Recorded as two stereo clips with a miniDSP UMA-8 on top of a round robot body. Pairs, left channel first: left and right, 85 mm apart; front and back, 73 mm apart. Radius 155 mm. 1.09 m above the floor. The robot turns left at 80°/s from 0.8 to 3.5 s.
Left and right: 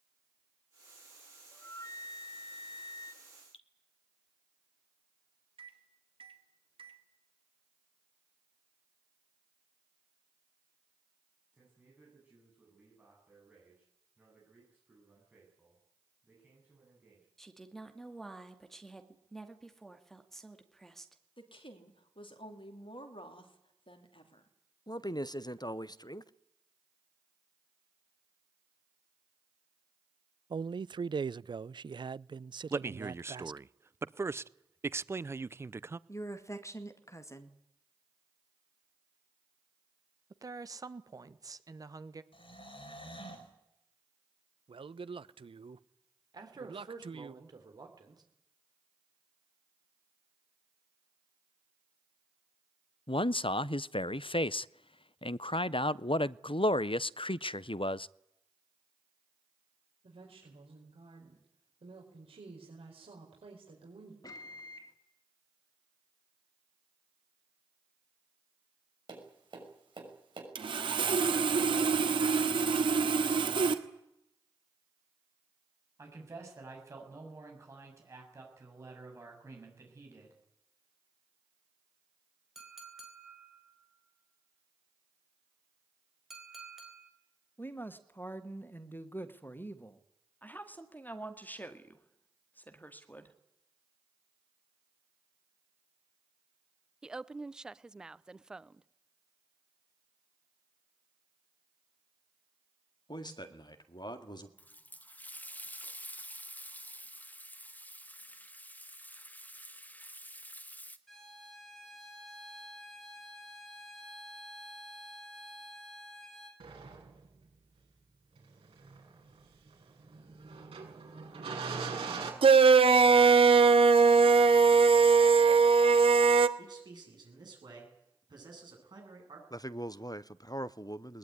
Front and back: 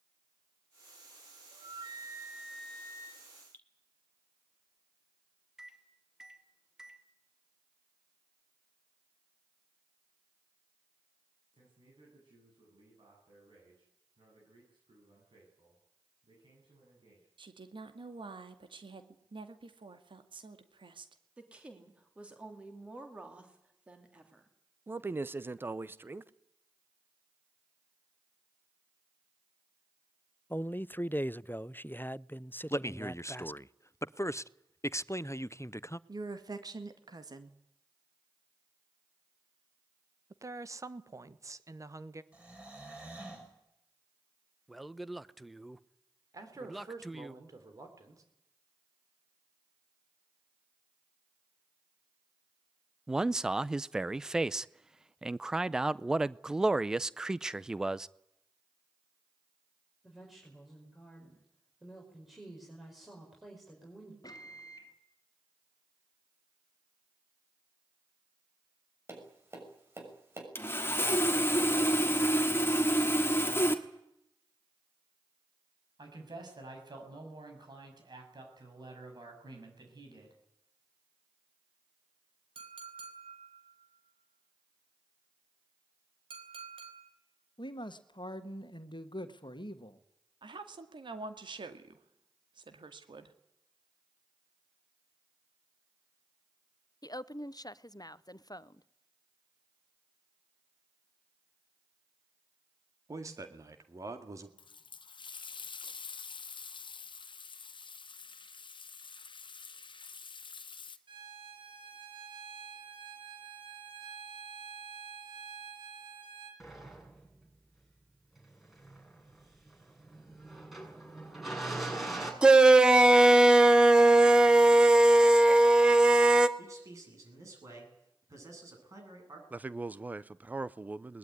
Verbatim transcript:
Since neither the Jews would leave off their rage, nor the Greeks prove unfaithful, they came to an engagement. She did not know why, but she had never before felt so depressed. The king was only more wroth than ever. Lumpiness isn't always strength. Only three days ago, she had been sitting Let me hear your basket. story. But first, explain how you came to come. Your affectionate cousin. But there are some points in the Hungarian... Well, good luck to you. After good a luck first to moment you. of reluctance... One saw his very face, and cried out what a glorious creature he was. The vegetables in the garden, the milk and cheese that I saw placed at the window. I confess that I felt no more inclined to act up to the letter of our agreement than he did. We must pardon and do good for evil. I have something I want to show you, said Hurstwood. He opened and shut his mouth and foamed. Twice that night, Rod was... Each species in this way possesses a primary arc. Leffingwell's wife, a powerful woman, is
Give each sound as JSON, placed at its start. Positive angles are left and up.
{"t": 1.5, "sound": "a flute", "azimuth_deg": 170, "distance_m": 0.7}
{"t": 3.5, "sound": "dripping", "azimuth_deg": 70, "distance_m": 1.2}
{"t": 5.6, "sound": "a microwave", "azimuth_deg": -100, "distance_m": 2.5}
{"t": 11.5, "sound": "a man speaking", "azimuth_deg": -160, "distance_m": 8.5}
{"t": 17.4, "sound": "a woman speaking", "azimuth_deg": 175, "distance_m": 2.5}
{"t": 21.4, "sound": "a woman speaking", "azimuth_deg": 105, "distance_m": 3.0}
{"t": 24.9, "sound": "a man speaking", "azimuth_deg": 120, "distance_m": 0.9}
{"t": 30.5, "sound": "a man speaking", "azimuth_deg": -65, "distance_m": 0.5}
{"t": 32.7, "sound": "a man speaking", "azimuth_deg": -40, "distance_m": 0.8}
{"t": 36.1, "sound": "a woman speaking", "azimuth_deg": 145, "distance_m": 2.5}
{"t": 40.3, "sound": "a woman speaking", "azimuth_deg": -135, "distance_m": 1.5}
{"t": 42.3, "sound": "snoring", "azimuth_deg": 105, "distance_m": 6.0}
{"t": 44.7, "sound": "a man speaking", "azimuth_deg": -90, "distance_m": 1.0}
{"t": 46.3, "sound": "a man speaking", "azimuth_deg": -135, "distance_m": 4.0}
{"t": 53.1, "sound": "a man speaking", "azimuth_deg": 100, "distance_m": 0.6}
{"t": 60.0, "sound": "a woman speaking", "azimuth_deg": -95, "distance_m": 5.0}
{"t": 64.2, "sound": "a microwave", "azimuth_deg": 45, "distance_m": 1.9}
{"t": 69.1, "sound": "tapping", "azimuth_deg": -120, "distance_m": 6.5}
{"t": 70.5, "sound": "sawing", "azimuth_deg": -60, "distance_m": 1.5}
{"t": 76.0, "sound": "a man speaking", "azimuth_deg": -150, "distance_m": 7.5}
{"t": 82.5, "sound": "a clink", "azimuth_deg": -175, "distance_m": 3.5}
{"t": 87.6, "sound": "a man speaking", "azimuth_deg": 20, "distance_m": 1.4}
{"t": 90.4, "sound": "a woman speaking", "azimuth_deg": 160, "distance_m": 2.0}
{"t": 97.0, "sound": "a woman speaking", "azimuth_deg": -10, "distance_m": 0.8}
{"t": 103.1, "sound": "a man speaking", "azimuth_deg": 130, "distance_m": 2.0}
{"t": 104.6, "sound": "a running tap", "azimuth_deg": 15, "distance_m": 0.9}
{"t": 111.1, "sound": "a violin", "azimuth_deg": 175, "distance_m": 9.0}
{"t": 116.6, "sound": "a sliding door", "azimuth_deg": -90, "distance_m": 7.5}
{"t": 122.4, "sound": "a shout", "azimuth_deg": -100, "distance_m": 1.8}
{"t": 126.6, "sound": "a man speaking", "azimuth_deg": -130, "distance_m": 9.5}
{"t": 129.5, "sound": "a man speaking", "azimuth_deg": 115, "distance_m": 1.0}